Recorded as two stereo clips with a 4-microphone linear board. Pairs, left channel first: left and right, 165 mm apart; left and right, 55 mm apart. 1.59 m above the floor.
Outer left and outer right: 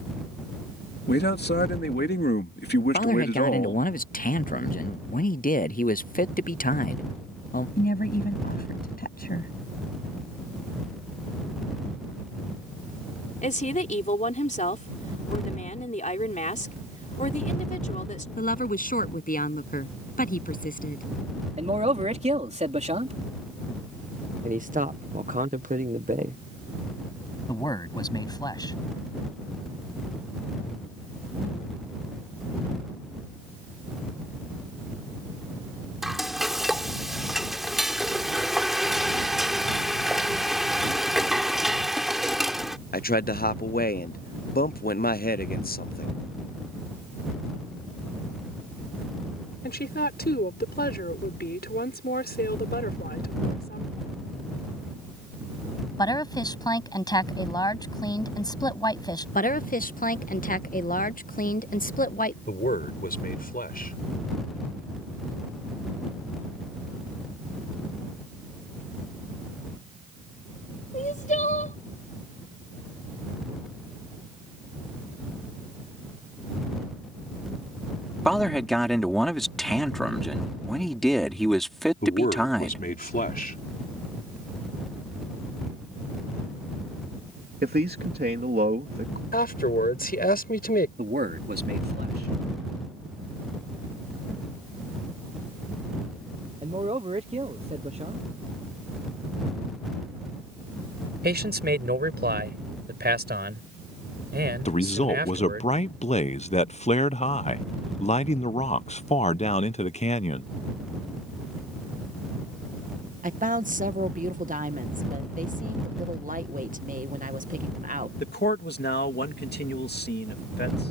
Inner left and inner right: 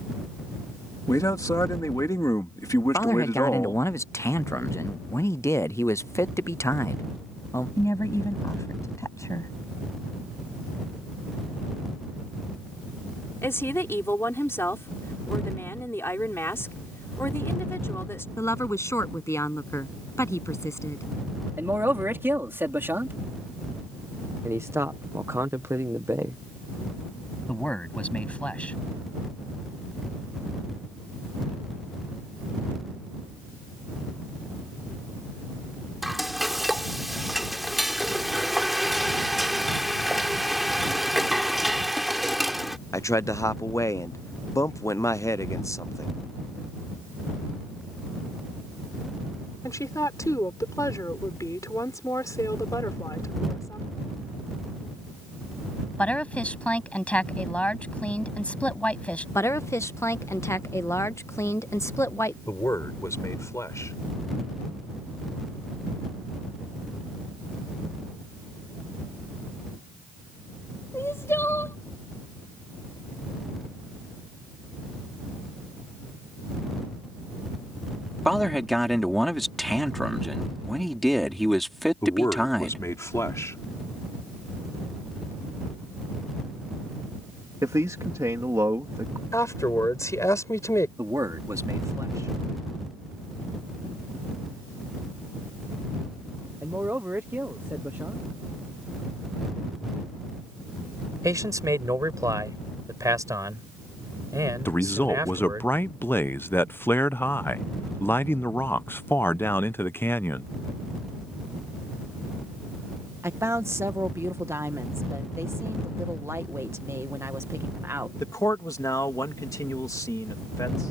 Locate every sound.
1.1 s a man speaking: 85° left
2.9 s a man speaking: 60° left (ahead or behind)
7.8 s a woman speaking: 65° left (ahead or behind)
13.4 s a woman speaking: 50° left (ahead or behind)
18.4 s a woman speaking: 55° left (ahead or behind)
21.6 s a man speaking: 45° right (ahead or behind)
24.4 s a man speaking: 50° right (ahead or behind)
27.5 s a man speaking: 25° left (ahead or behind)
36.0 s frying: centre (ahead or behind)
42.9 s a man speaking: 65° left (ahead or behind)
49.6 s a woman speaking: 75° left (ahead or behind)
56.0 s a woman speaking: 25° left (ahead or behind)
59.4 s a woman speaking: 55° left (ahead or behind)
62.5 s a man speaking: 65° left (ahead or behind)
70.9 s crying: 50° left (ahead or behind)
78.2 s a man speaking: centre (ahead or behind)
82.0 s a man speaking: 60° left (ahead or behind)
87.6 s a man speaking: 70° right (ahead or behind)
89.3 s a man speaking: 65° left (ahead or behind)
91.0 s a man speaking: 75° right (ahead or behind)
96.6 s a man speaking: 40° right (ahead or behind)
101.2 s a man speaking: 80° right
104.7 s a man speaking: 40° left (ahead or behind)
113.2 s a woman speaking: 55° right (ahead or behind)
118.2 s a man speaking: 85° left